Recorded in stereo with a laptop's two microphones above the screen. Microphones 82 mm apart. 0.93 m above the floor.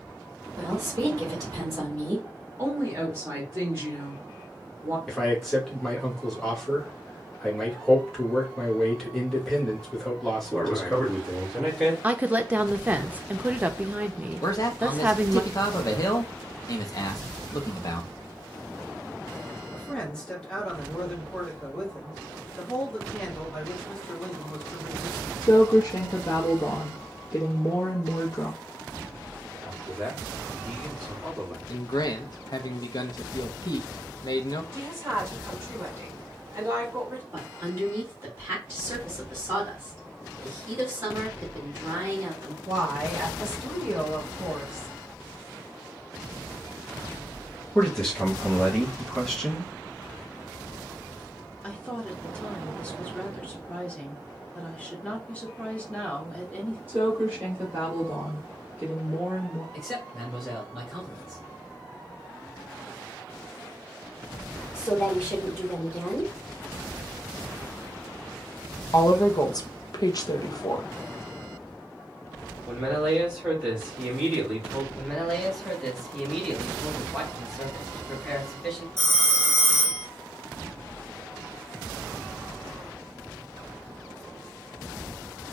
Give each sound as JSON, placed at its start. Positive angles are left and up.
{"t": 0.6, "sound": "a woman speaking", "side_deg": -45, "distance_m": 1.9}
{"t": 2.6, "sound": "a woman speaking", "side_deg": -35, "distance_m": 1.9}
{"t": 5.1, "sound": "a man speaking", "side_deg": 5, "distance_m": 1.3}
{"t": 10.4, "sound": "a man speaking", "side_deg": -5, "distance_m": 2.0}
{"t": 12.0, "sound": "a woman speaking", "side_deg": -20, "distance_m": 0.5}
{"t": 14.4, "sound": "a man speaking", "side_deg": 45, "distance_m": 0.7}
{"t": 19.7, "sound": "a man speaking", "side_deg": 10, "distance_m": 1.1}
{"t": 25.4, "sound": "a woman speaking", "side_deg": 55, "distance_m": 1.0}
{"t": 29.6, "sound": "a man speaking", "side_deg": -20, "distance_m": 1.9}
{"t": 31.7, "sound": "a man speaking", "side_deg": 55, "distance_m": 0.7}
{"t": 34.7, "sound": "a woman speaking", "side_deg": -35, "distance_m": 1.7}
{"t": 37.3, "sound": "a woman speaking", "side_deg": -30, "distance_m": 1.9}
{"t": 42.6, "sound": "a woman speaking", "side_deg": -10, "distance_m": 2.5}
{"t": 47.8, "sound": "a man speaking", "side_deg": 10, "distance_m": 1.0}
{"t": 51.6, "sound": "a woman speaking", "side_deg": 15, "distance_m": 1.0}
{"t": 56.9, "sound": "a woman speaking", "side_deg": -25, "distance_m": 2.5}
{"t": 59.7, "sound": "a man speaking", "side_deg": -5, "distance_m": 1.6}
{"t": 64.8, "sound": "a woman speaking", "side_deg": 30, "distance_m": 1.3}
{"t": 68.9, "sound": "a woman speaking", "side_deg": 50, "distance_m": 0.6}
{"t": 72.7, "sound": "a man speaking", "side_deg": -15, "distance_m": 1.8}
{"t": 75.0, "sound": "a man speaking", "side_deg": 5, "distance_m": 1.1}
{"t": 79.0, "sound": "a phone ringing", "side_deg": -30, "distance_m": 0.8}